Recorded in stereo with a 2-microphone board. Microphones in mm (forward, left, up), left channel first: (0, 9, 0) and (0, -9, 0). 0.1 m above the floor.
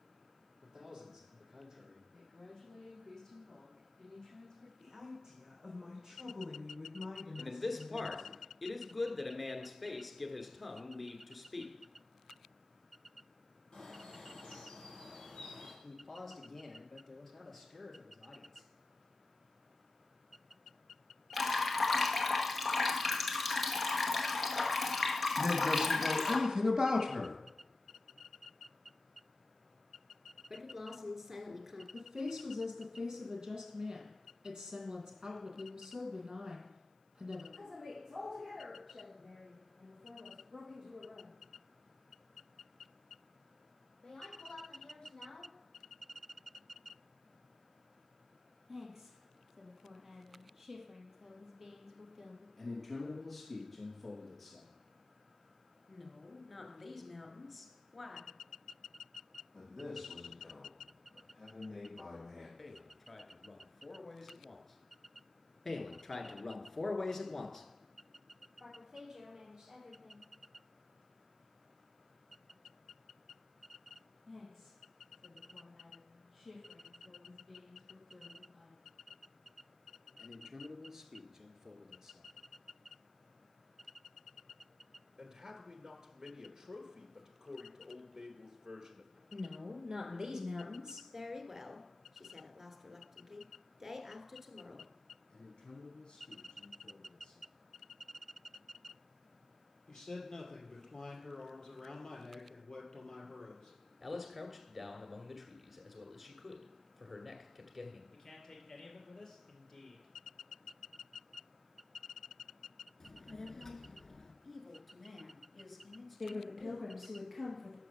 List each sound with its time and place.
0.6 s a man speaking: 15° right (ahead or behind), 4 m
2.1 s a woman speaking: 30° left (ahead or behind), 4.5 m
4.8 s a woman speaking: 25° right (ahead or behind), 4 m
7.4 s a man speaking: 5° right (ahead or behind), 1.1 m
13.7 s a bird: 55° left (ahead or behind), 3.5 m
15.8 s a man speaking: 20° left (ahead or behind), 2 m
21.3 s dripping: 5° left (ahead or behind), 1.5 m
25.4 s a man speaking: 40° right (ahead or behind), 1.6 m
30.5 s a woman speaking: 25° right (ahead or behind), 1.6 m
31.9 s a woman speaking: 45° right (ahead or behind), 3 m
37.6 s a woman speaking: 5° right (ahead or behind), 4.5 m
44.0 s a woman speaking: 45° left (ahead or behind), 4 m
48.7 s a woman speaking: 10° right (ahead or behind), 2.5 m
52.6 s a man speaking: 5° left (ahead or behind), 3 m
55.9 s a woman speaking: centre (ahead or behind), 1.3 m
59.5 s a man speaking: 15° left (ahead or behind), 4.5 m
62.6 s a man speaking: 15° left (ahead or behind), 1.2 m
65.7 s a man speaking: 25° left (ahead or behind), 1.1 m
68.6 s a woman speaking: 20° right (ahead or behind), 3 m
74.3 s a woman speaking: 5° right (ahead or behind), 3.5 m
80.2 s a man speaking: 30° right (ahead or behind), 1.4 m
85.2 s a man speaking: 35° right (ahead or behind), 1.5 m
89.3 s a woman speaking: 35° right (ahead or behind), 2 m
91.1 s a woman speaking: 25° right (ahead or behind), 1.2 m
95.3 s a man speaking: 60° left (ahead or behind), 4 m
99.9 s a man speaking: 35° left (ahead or behind), 2.5 m
104.0 s a man speaking: 10° right (ahead or behind), 1.5 m
108.1 s a man speaking: 35° left (ahead or behind), 2.5 m
113.0 s a child speaking: 25° left (ahead or behind), 0.7 m
114.4 s a woman speaking: 10° left (ahead or behind), 1.3 m
116.2 s a woman speaking: 10° right (ahead or behind), 2.0 m